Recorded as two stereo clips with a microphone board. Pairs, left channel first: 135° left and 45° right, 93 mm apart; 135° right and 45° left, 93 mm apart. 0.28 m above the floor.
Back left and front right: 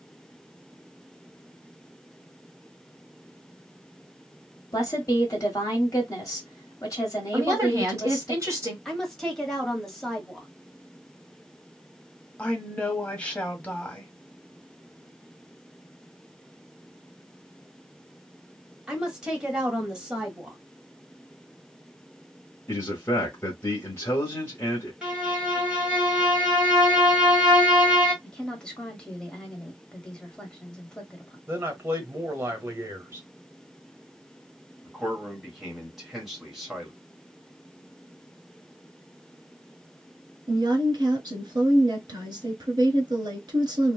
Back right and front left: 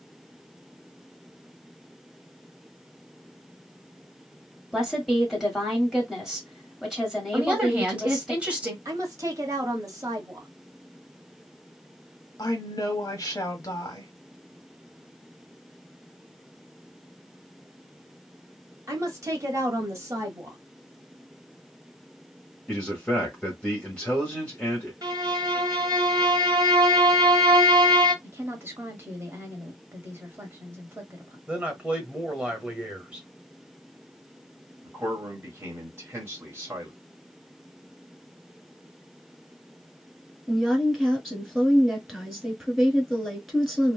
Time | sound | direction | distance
4.7 | a woman speaking | 130° left | 1.7 m
7.3 | a woman speaking | 20° right | 1.3 m
8.8 | a woman speaking | 55° left | 1.3 m
12.4 | a woman speaking | 155° right | 1.2 m
18.9 | a woman speaking | 30° left | 1.2 m
22.7 | a man speaking | 165° left | 1.3 m
25.0 | a violin | 30° left | 1.6 m
28.2 | a woman speaking | 65° left | 1.4 m
31.5 | a man speaking | 15° right | 1.2 m
34.9 | a man speaking | 40° left | 1.5 m
40.5 | a woman speaking | 35° right | 1.4 m